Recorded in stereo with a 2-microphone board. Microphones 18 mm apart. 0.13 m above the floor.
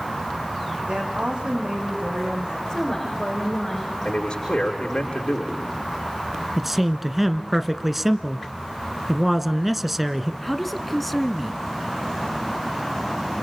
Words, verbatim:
That often made me very unhappy. And it was clear he meant to do it. It seemed to him perfectly simple. It was unnecessary. How does it concern me?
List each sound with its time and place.
0.9 s a woman speaking: 75° right (ahead or behind), 6.5 m
2.7 s a woman speaking: 20° left (ahead or behind), 7.5 m
4.0 s a man speaking: 55° left (ahead or behind), 5.5 m
6.6 s a man speaking: 10° right (ahead or behind), 1.3 m
10.4 s a man speaking: centre (ahead or behind), 1.1 m